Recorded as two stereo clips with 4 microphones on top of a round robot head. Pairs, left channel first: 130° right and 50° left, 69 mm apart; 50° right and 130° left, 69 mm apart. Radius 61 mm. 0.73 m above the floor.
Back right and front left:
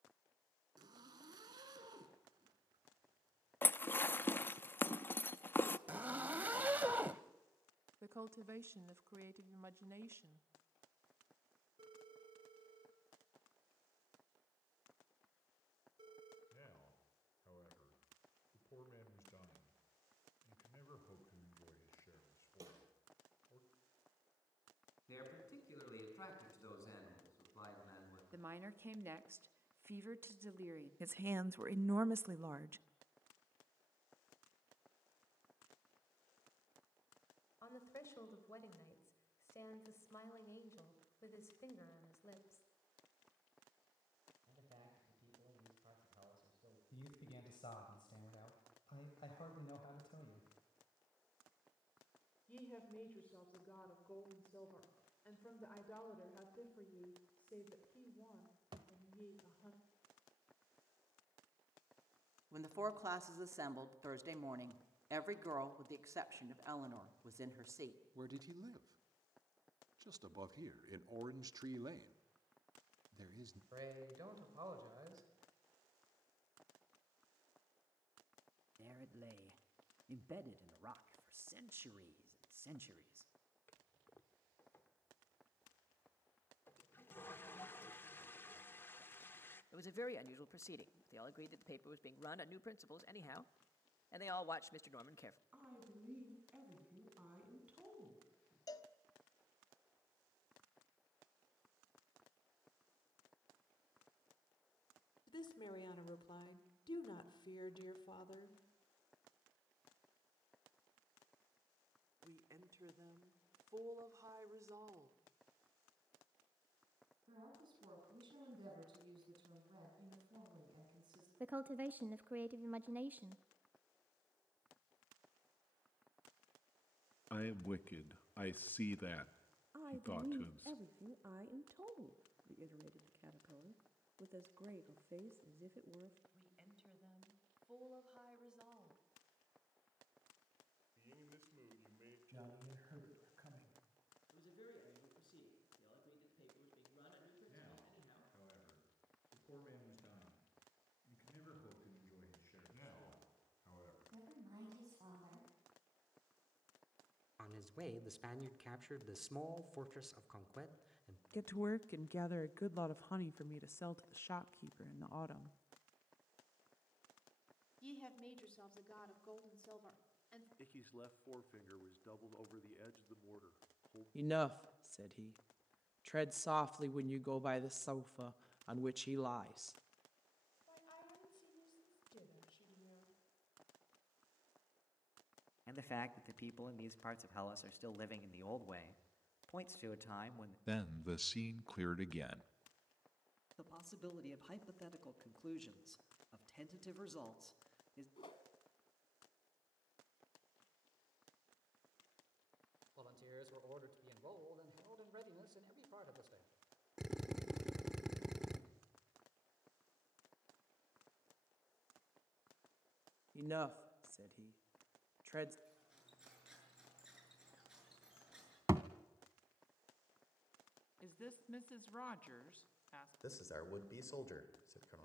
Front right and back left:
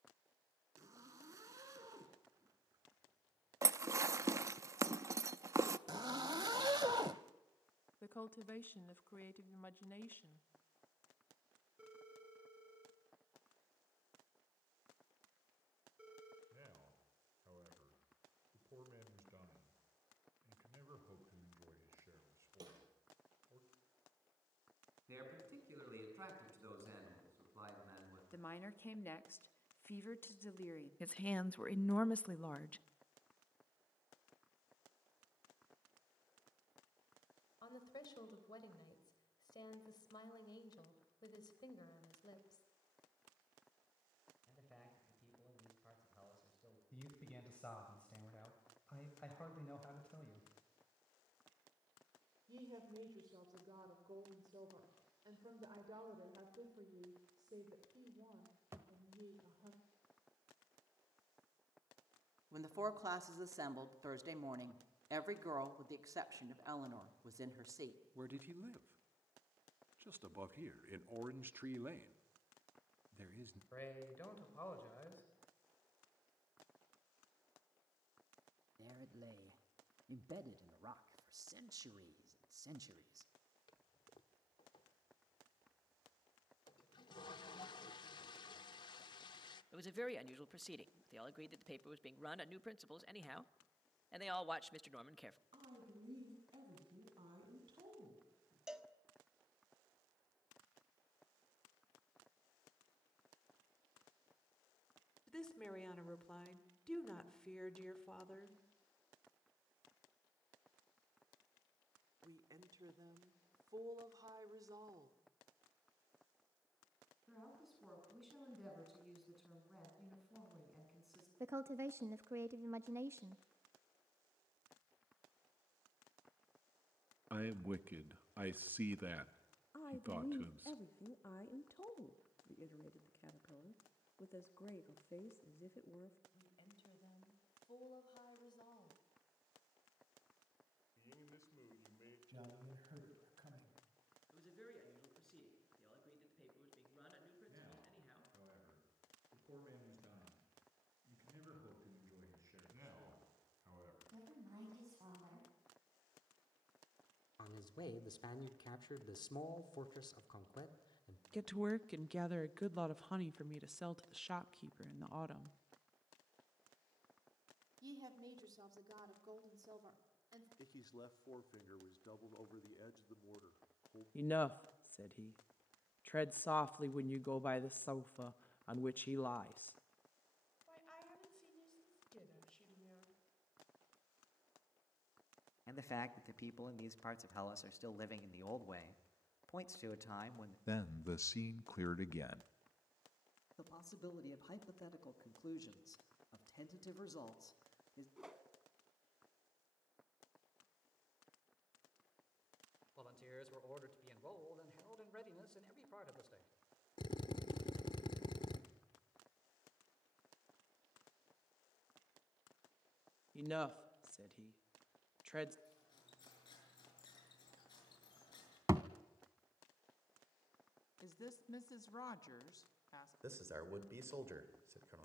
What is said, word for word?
The cultivation of creative imagination. Now, however, the poor man was dying, and could never hope to enjoy his share of spoil. Or... They are particularly attractive to those animals, replied Manuel. The miner came next, fevered to delirium. His hands were enormously large. On the threshold of wedding nights stands the smiling angel with his finger on his lips. And the fact that the people in these parts of the palace are still... The youth began to sob and stammered out, I, I hardly know how to tell you. Ye have made yourselves a god of gold and silver, and from the idolater have been for you, save that he won, and ye a hundred. When the four classes assembled Thursday morning, every girl, with the exception of Eleanor, was in her seat. Where did he live? Just above here, in Orange Tree Lane. There is... Pray, don't apologize. There it lay, embedded in the rock for centuries and centuries. It was a very unusual proceeding. They all agreed that the paper was being run on new principles anyhow, and they all watched Mister Norman carefully. I believe everything I am told. To this Mariana replied, do not fear, dear father. We enter them full of high resolve. Throughout this work, we shall endeavor to use the term red uniformly and consistently. The cultivation of creative imagination. I am wicked. I see that, he thought to himself. I believe everything I am told, reiterated the caterpillar, with as grave a face as if it were... We enter them full of high resolve. Being in this mood, you may... Johnny and Herbert are coming. It was a very unusual proceeding. They all agreed that the paper was being run on new principles anyhow. However, the poor man was dying. You could never hope to enjoy his share. Now, however... Never mind his father. On his way, the Spaniard captured the small fortress of Conquet and... Get to work and gather a good lot of honey for me to sell to the shopkeeper in the autumn. Ye have made yourselves a god of gold and silver, and... Icky's left forefinger was doubled over the edge of the mortar. Hold... Enough, said he. Tread softly when you go by the sofa on which he lies. Why, I haven't seen you since dinner, Chimera. And the fact that the people in these parts of Hellas are still living in the old way points to a time when... Then the scene cleared again. The possibility of hypothetical conclusions, of tentative results, is... Volunteers were ordered to be enrolled and held in readiness in every part of the state. Enough, said he. Tread... Is this Missus Rogers? Asked. This is our would-be soldier, said Colonel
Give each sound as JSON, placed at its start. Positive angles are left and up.
{"t": 0.8, "sound": "a zipper", "azimuth_deg": 80, "distance_m": 2.5}
{"t": 3.6, "sound": "dishes clattering", "azimuth_deg": 170, "distance_m": 0.7}
{"t": 5.9, "sound": "a zipper", "azimuth_deg": 110, "distance_m": 0.6}
{"t": 8.0, "sound": "a woman speaking", "azimuth_deg": 5, "distance_m": 0.9}
{"t": 11.8, "sound": "a phone ringing", "azimuth_deg": 55, "distance_m": 3.5}
{"t": 16.5, "sound": "a man speaking", "azimuth_deg": 180, "distance_m": 3.0}
{"t": 22.6, "sound": "a snare drum", "azimuth_deg": 95, "distance_m": 4.0}
{"t": 25.1, "sound": "a man speaking", "azimuth_deg": -175, "distance_m": 7.5}
{"t": 28.3, "sound": "a woman speaking", "azimuth_deg": 0, "distance_m": 1.4}
{"t": 31.0, "sound": "a woman speaking", "azimuth_deg": 15, "distance_m": 0.8}
{"t": 37.6, "sound": "a woman speaking", "azimuth_deg": -80, "distance_m": 3.5}
{"t": 44.5, "sound": "a man speaking", "azimuth_deg": 40, "distance_m": 4.0}
{"t": 46.9, "sound": "a man speaking", "azimuth_deg": -125, "distance_m": 3.5}
{"t": 52.5, "sound": "a woman speaking", "azimuth_deg": 160, "distance_m": 3.0}
{"t": 58.7, "sound": "a thud", "azimuth_deg": 75, "distance_m": 1.4}
{"t": 62.5, "sound": "a woman speaking", "azimuth_deg": 95, "distance_m": 1.8}
{"t": 68.2, "sound": "a man speaking", "azimuth_deg": 70, "distance_m": 1.1}
{"t": 73.7, "sound": "a man speaking", "azimuth_deg": 15, "distance_m": 4.5}
{"t": 78.8, "sound": "a man speaking", "azimuth_deg": 105, "distance_m": 1.0}
{"t": 83.7, "sound": "a toilet flushing", "azimuth_deg": -70, "distance_m": 0.9}
{"t": 89.7, "sound": "a man speaking", "azimuth_deg": -140, "distance_m": 0.9}
{"t": 95.5, "sound": "a woman speaking", "azimuth_deg": 120, "distance_m": 8.5}
{"t": 98.7, "sound": "a cowbell", "azimuth_deg": -150, "distance_m": 1.5}
{"t": 105.3, "sound": "a woman speaking", "azimuth_deg": -130, "distance_m": 2.5}
{"t": 112.2, "sound": "a woman speaking", "azimuth_deg": 95, "distance_m": 1.9}
{"t": 117.3, "sound": "a woman speaking", "azimuth_deg": 40, "distance_m": 7.5}
{"t": 121.4, "sound": "a woman speaking", "azimuth_deg": 100, "distance_m": 0.8}
{"t": 127.3, "sound": "a man speaking", "azimuth_deg": 180, "distance_m": 0.8}
{"t": 129.7, "sound": "a woman speaking", "azimuth_deg": 0, "distance_m": 1.2}
{"t": 136.3, "sound": "a woman speaking", "azimuth_deg": -30, "distance_m": 3.5}
{"t": 141.0, "sound": "a man speaking", "azimuth_deg": -5, "distance_m": 3.0}
{"t": 142.3, "sound": "a man speaking", "azimuth_deg": 100, "distance_m": 5.0}
{"t": 144.3, "sound": "a man speaking", "azimuth_deg": -135, "distance_m": 8.5}
{"t": 147.5, "sound": "a man speaking", "azimuth_deg": 175, "distance_m": 9.5}
{"t": 152.7, "sound": "a man speaking", "azimuth_deg": 180, "distance_m": 7.5}
{"t": 154.1, "sound": "a woman speaking", "azimuth_deg": 85, "distance_m": 7.0}
{"t": 157.4, "sound": "a man speaking", "azimuth_deg": -35, "distance_m": 1.9}
{"t": 161.3, "sound": "a woman speaking", "azimuth_deg": -150, "distance_m": 0.5}
{"t": 167.8, "sound": "a woman speaking", "azimuth_deg": 155, "distance_m": 2.5}
{"t": 170.6, "sound": "a man speaking", "azimuth_deg": -65, "distance_m": 1.4}
{"t": 174.2, "sound": "a woman speaking", "azimuth_deg": -30, "distance_m": 0.6}
{"t": 180.7, "sound": "a woman speaking", "azimuth_deg": -130, "distance_m": 4.5}
{"t": 185.7, "sound": "a man speaking", "azimuth_deg": -85, "distance_m": 1.1}
{"t": 190.7, "sound": "a man speaking", "azimuth_deg": -45, "distance_m": 0.6}
{"t": 193.6, "sound": "a man speaking", "azimuth_deg": -45, "distance_m": 1.8}
{"t": 198.2, "sound": "a whoosh", "azimuth_deg": -150, "distance_m": 1.1}
{"t": 203.0, "sound": "a man speaking", "azimuth_deg": 30, "distance_m": 2.5}
{"t": 207.0, "sound": "a drill", "azimuth_deg": -35, "distance_m": 1.0}
{"t": 213.3, "sound": "a woman speaking", "azimuth_deg": 55, "distance_m": 1.0}
{"t": 215.7, "sound": "cutlery clinking", "azimuth_deg": -30, "distance_m": 7.5}
{"t": 218.7, "sound": "a thud", "azimuth_deg": 90, "distance_m": 0.7}
{"t": 221.0, "sound": "a woman speaking", "azimuth_deg": -65, "distance_m": 1.4}
{"t": 223.2, "sound": "a man speaking", "azimuth_deg": -175, "distance_m": 2.5}